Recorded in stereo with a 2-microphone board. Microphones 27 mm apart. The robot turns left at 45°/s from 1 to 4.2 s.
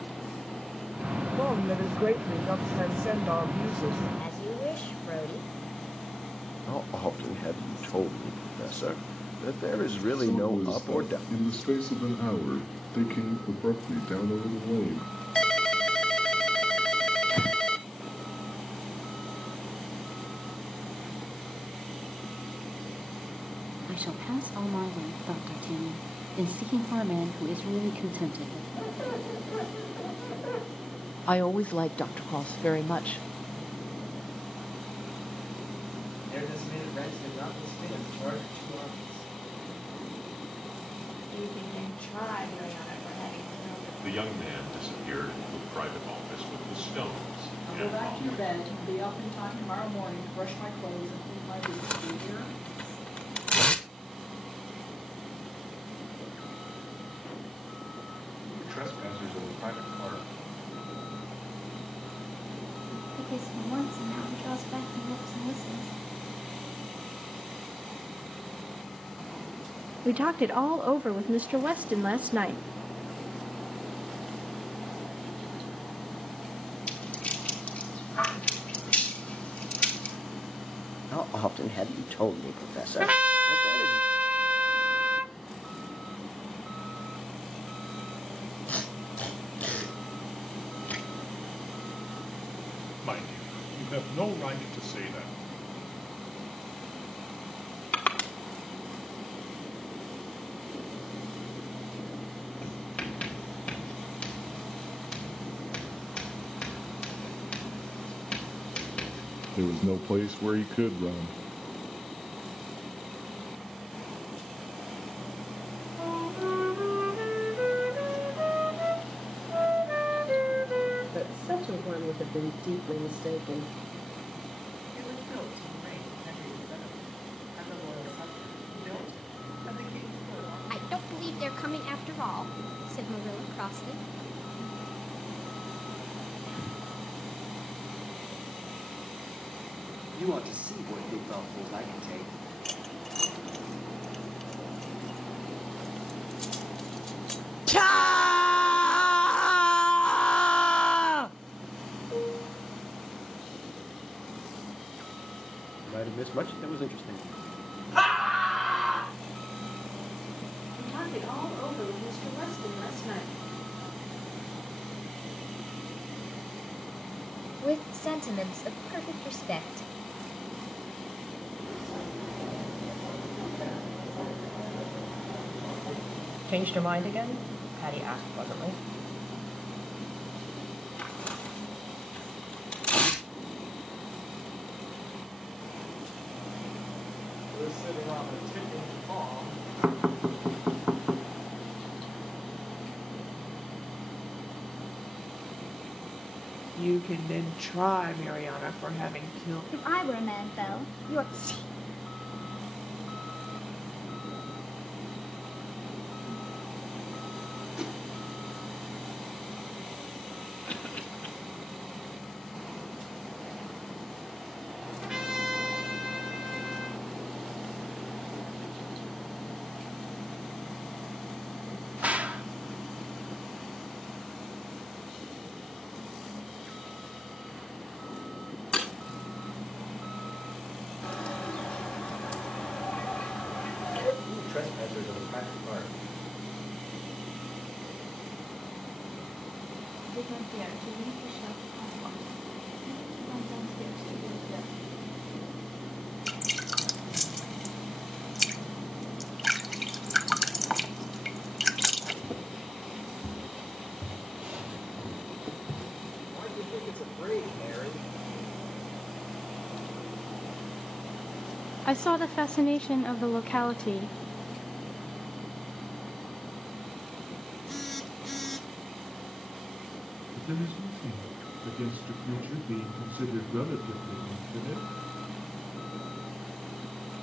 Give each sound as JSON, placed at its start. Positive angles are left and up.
{"t": 1.4, "sound": "a woman speaking", "azimuth_deg": -25, "distance_m": 0.8}
{"t": 4.2, "sound": "a woman speaking", "side_deg": 60, "distance_m": 1.4}
{"t": 6.7, "sound": "a man speaking", "side_deg": 75, "distance_m": 0.7}
{"t": 10.2, "sound": "a man speaking", "side_deg": 65, "distance_m": 2.5}
{"t": 15.3, "sound": "a ringtone", "side_deg": 25, "distance_m": 0.8}
{"t": 17.3, "sound": "breathing", "side_deg": 65, "distance_m": 0.8}
{"t": 23.9, "sound": "a woman speaking", "side_deg": -70, "distance_m": 1.1}
{"t": 28.7, "sound": "a squeak", "side_deg": 50, "distance_m": 5.0}
{"t": 31.3, "sound": "a woman speaking", "side_deg": 55, "distance_m": 0.6}
{"t": 36.2, "sound": "a man speaking", "side_deg": 60, "distance_m": 10.0}
{"t": 41.3, "sound": "a woman speaking", "side_deg": 60, "distance_m": 4.5}
{"t": 44.0, "sound": "a man speaking", "side_deg": -30, "distance_m": 5.0}
{"t": 47.6, "sound": "a woman speaking", "side_deg": 75, "distance_m": 5.5}
{"t": 51.6, "sound": "tearing paper", "side_deg": 50, "distance_m": 0.9}
{"t": 58.5, "sound": "a man speaking", "side_deg": -20, "distance_m": 8.5}
{"t": 63.2, "sound": "a woman speaking", "side_deg": -5, "distance_m": 4.5}
{"t": 70.0, "sound": "a woman speaking", "side_deg": -65, "distance_m": 0.9}
{"t": 76.9, "sound": "a rattle", "side_deg": 70, "distance_m": 2.5}
{"t": 81.1, "sound": "a man speaking", "side_deg": 60, "distance_m": 0.7}
{"t": 83.0, "sound": "a trumpet", "side_deg": -70, "distance_m": 0.9}
{"t": 88.7, "sound": "tape being pulled", "side_deg": 70, "distance_m": 7.0}
{"t": 93.0, "sound": "a man speaking", "side_deg": 25, "distance_m": 3.0}
{"t": 97.9, "sound": "crushing", "side_deg": 80, "distance_m": 1.5}
{"t": 102.6, "sound": "writing", "side_deg": 55, "distance_m": 4.0}
{"t": 109.5, "sound": "a man speaking", "side_deg": -55, "distance_m": 0.6}
{"t": 116.0, "sound": "a flute", "side_deg": -50, "distance_m": 1.4}
{"t": 121.1, "sound": "a woman speaking", "side_deg": -50, "distance_m": 1.6}
{"t": 125.0, "sound": "a woman speaking", "side_deg": -75, "distance_m": 5.5}
{"t": 130.7, "sound": "a woman speaking", "side_deg": 15, "distance_m": 0.8}
{"t": 136.5, "sound": "breathing", "side_deg": -25, "distance_m": 3.5}
{"t": 140.2, "sound": "a man speaking", "side_deg": -55, "distance_m": 3.0}
{"t": 142.7, "sound": "cutlery clinking", "side_deg": 15, "distance_m": 1.0}
{"t": 147.7, "sound": "a scream", "side_deg": 35, "distance_m": 0.5}
{"t": 152.1, "sound": "a piano", "side_deg": 15, "distance_m": 0.7}
{"t": 155.8, "sound": "a man speaking", "side_deg": 65, "distance_m": 1.1}
{"t": 157.9, "sound": "a scream", "side_deg": 5, "distance_m": 6.0}
{"t": 160.8, "sound": "a woman speaking", "side_deg": 20, "distance_m": 5.0}
{"t": 167.6, "sound": "a woman speaking", "side_deg": 40, "distance_m": 1.0}
{"t": 171.6, "sound": "footsteps", "side_deg": -10, "distance_m": 5.5}
{"t": 176.5, "sound": "a woman speaking", "side_deg": -85, "distance_m": 2.0}
{"t": 181.0, "sound": "tearing paper", "side_deg": 75, "distance_m": 3.0}
{"t": 187.5, "sound": "a man speaking", "side_deg": -25, "distance_m": 6.5}
{"t": 189.8, "sound": "knocking", "side_deg": -55, "distance_m": 1.2}
{"t": 196.8, "sound": "a woman speaking", "side_deg": 15, "distance_m": 1.7}
{"t": 199.7, "sound": "a woman speaking", "side_deg": 85, "distance_m": 1.1}
{"t": 201.3, "sound": "whispering", "side_deg": 40, "distance_m": 0.6}
{"t": 207.8, "sound": "a whoosh", "side_deg": -25, "distance_m": 1.8}
{"t": 210.7, "sound": "a cough", "side_deg": 75, "distance_m": 1.6}
{"t": 215.0, "sound": "a trumpet", "side_deg": -15, "distance_m": 7.0}
{"t": 222.0, "sound": "a gunshot", "side_deg": -65, "distance_m": 0.8}
{"t": 228.7, "sound": "breaking glass", "side_deg": 35, "distance_m": 7.0}
{"t": 231.0, "sound": "a bird", "side_deg": 55, "distance_m": 2.0}
{"t": 234.3, "sound": "a man speaking", "side_deg": 15, "distance_m": 5.5}
{"t": 240.1, "sound": "a woman speaking", "side_deg": -30, "distance_m": 3.5}
{"t": 246.3, "sound": "dripping", "side_deg": 0, "distance_m": 0.8}
{"t": 252.2, "sound": "footsteps", "side_deg": 0, "distance_m": 2.0}
{"t": 256.3, "sound": "a man speaking", "side_deg": 85, "distance_m": 5.0}
{"t": 261.9, "sound": "a woman speaking", "side_deg": 35, "distance_m": 0.6}
{"t": 267.7, "sound": "a phone buzzing", "side_deg": 5, "distance_m": 1.1}
{"t": 270.4, "sound": "a man speaking", "side_deg": -80, "distance_m": 4.0}